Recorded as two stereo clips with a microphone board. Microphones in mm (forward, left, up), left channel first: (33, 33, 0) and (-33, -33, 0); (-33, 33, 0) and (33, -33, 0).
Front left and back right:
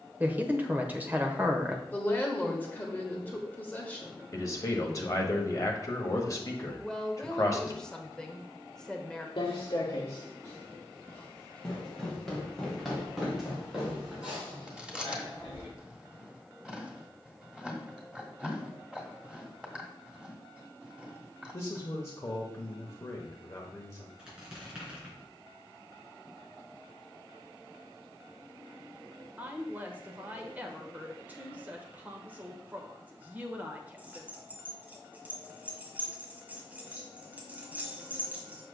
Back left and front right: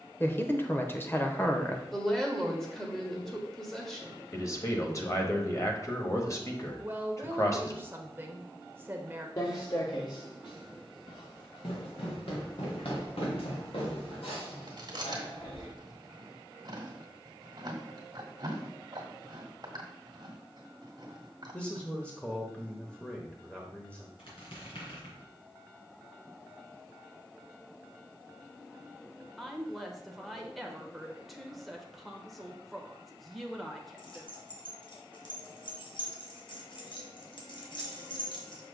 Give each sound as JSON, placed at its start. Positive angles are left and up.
{"t": 0.2, "sound": "a man speaking", "azimuth_deg": 175, "distance_m": 0.9}
{"t": 1.9, "sound": "a woman speaking", "azimuth_deg": 55, "distance_m": 1.4}
{"t": 4.3, "sound": "a man speaking", "azimuth_deg": 90, "distance_m": 1.3}
{"t": 6.8, "sound": "a woman speaking", "azimuth_deg": -30, "distance_m": 0.9}
{"t": 9.4, "sound": "footsteps", "azimuth_deg": 85, "distance_m": 1.5}
{"t": 14.7, "sound": "chewing", "azimuth_deg": -55, "distance_m": 1.5}
{"t": 21.5, "sound": "a man speaking", "azimuth_deg": 70, "distance_m": 1.0}
{"t": 24.2, "sound": "a squeak", "azimuth_deg": 145, "distance_m": 3.0}
{"t": 29.4, "sound": "a woman speaking", "azimuth_deg": -135, "distance_m": 0.9}
{"t": 34.0, "sound": "keys jangling", "azimuth_deg": 155, "distance_m": 1.5}